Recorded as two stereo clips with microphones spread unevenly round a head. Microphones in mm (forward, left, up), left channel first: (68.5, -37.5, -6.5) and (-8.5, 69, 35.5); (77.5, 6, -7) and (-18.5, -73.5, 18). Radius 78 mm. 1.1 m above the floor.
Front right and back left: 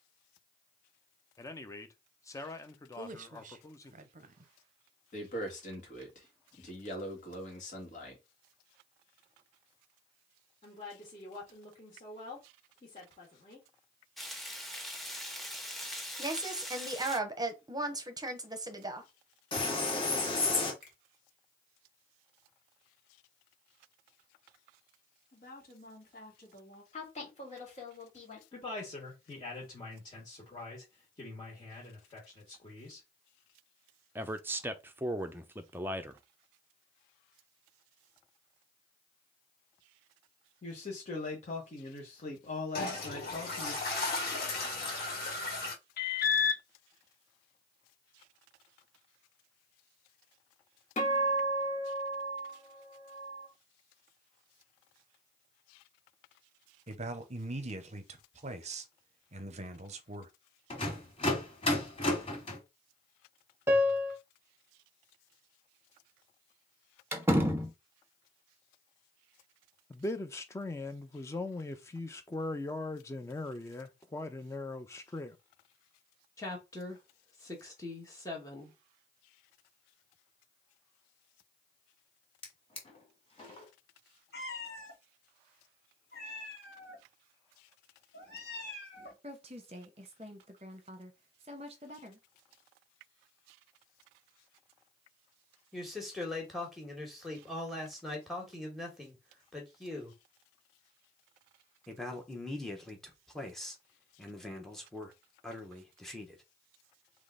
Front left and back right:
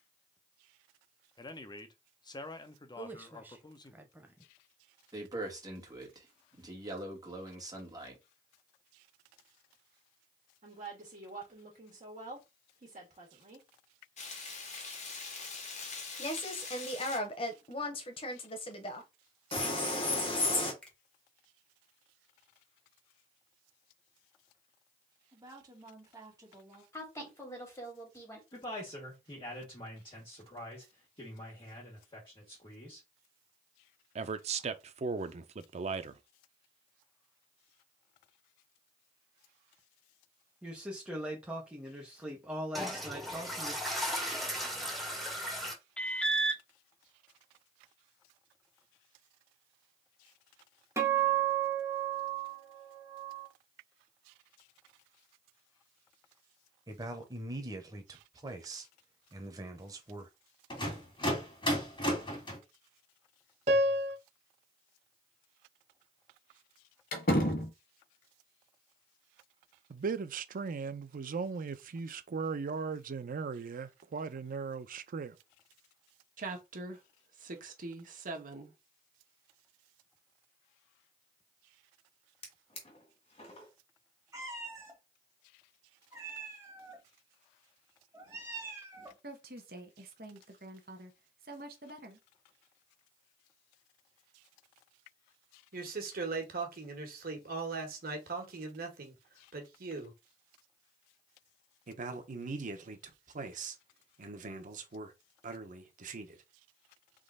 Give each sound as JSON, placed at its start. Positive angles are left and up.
{"t": 1.4, "sound": "a man speaking", "azimuth_deg": -5, "distance_m": 0.8}
{"t": 3.0, "sound": "a woman speaking", "azimuth_deg": 135, "distance_m": 0.7}
{"t": 5.1, "sound": "a man speaking", "azimuth_deg": -75, "distance_m": 2.0}
{"t": 10.6, "sound": "a woman speaking", "azimuth_deg": -105, "distance_m": 1.7}
{"t": 14.2, "sound": "frying", "azimuth_deg": 30, "distance_m": 1.2}
{"t": 16.2, "sound": "a woman speaking", "azimuth_deg": 55, "distance_m": 1.0}
{"t": 19.5, "sound": "a bird", "azimuth_deg": -5, "distance_m": 1.8}
{"t": 20.8, "sound": "a finger snap", "azimuth_deg": -40, "distance_m": 2.0}
{"t": 25.3, "sound": "a woman speaking", "azimuth_deg": -75, "distance_m": 2.5}
{"t": 26.9, "sound": "a woman speaking", "azimuth_deg": -25, "distance_m": 2.5}
{"t": 28.5, "sound": "a man speaking", "azimuth_deg": -5, "distance_m": 2.0}
{"t": 34.1, "sound": "a man speaking", "azimuth_deg": -145, "distance_m": 0.5}
{"t": 40.6, "sound": "a man speaking", "azimuth_deg": -55, "distance_m": 1.3}
{"t": 42.8, "sound": "a toilet flushing", "azimuth_deg": -50, "distance_m": 2.0}
{"t": 46.0, "sound": "an alarm", "azimuth_deg": -45, "distance_m": 0.7}
{"t": 51.0, "sound": "a guitar", "azimuth_deg": -70, "distance_m": 1.8}
{"t": 56.9, "sound": "a man speaking", "azimuth_deg": 155, "distance_m": 0.7}
{"t": 60.7, "sound": "a rattle", "azimuth_deg": -10, "distance_m": 2.5}
{"t": 63.7, "sound": "a piano", "azimuth_deg": -170, "distance_m": 0.6}
{"t": 67.1, "sound": "a door slam", "azimuth_deg": 55, "distance_m": 1.3}
{"t": 69.9, "sound": "a man speaking", "azimuth_deg": -125, "distance_m": 0.5}
{"t": 76.4, "sound": "a woman speaking", "azimuth_deg": -125, "distance_m": 1.1}
{"t": 82.4, "sound": "a drawer", "azimuth_deg": -5, "distance_m": 2.5}
{"t": 84.3, "sound": "a cat meowing", "azimuth_deg": -80, "distance_m": 2.0}
{"t": 89.2, "sound": "a woman speaking", "azimuth_deg": 180, "distance_m": 0.9}
{"t": 95.7, "sound": "a man speaking", "azimuth_deg": -140, "distance_m": 1.4}
{"t": 101.9, "sound": "a man speaking", "azimuth_deg": -130, "distance_m": 1.0}